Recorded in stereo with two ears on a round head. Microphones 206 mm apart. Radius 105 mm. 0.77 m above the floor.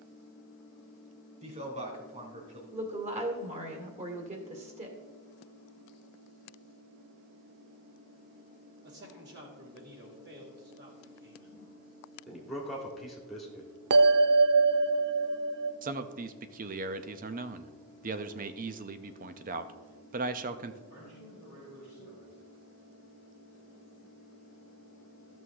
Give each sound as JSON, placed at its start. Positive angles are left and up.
{"t": 1.4, "sound": "a man speaking", "side_deg": -30, "distance_m": 2.5}
{"t": 2.7, "sound": "a woman speaking", "side_deg": -30, "distance_m": 1.9}
{"t": 8.8, "sound": "a man speaking", "side_deg": -50, "distance_m": 2.5}
{"t": 12.3, "sound": "a man speaking", "side_deg": 0, "distance_m": 1.9}
{"t": 13.9, "sound": "a bell", "side_deg": -50, "distance_m": 0.6}
{"t": 15.8, "sound": "a man speaking", "side_deg": -35, "distance_m": 0.5}
{"t": 20.9, "sound": "a man speaking", "side_deg": -75, "distance_m": 4.5}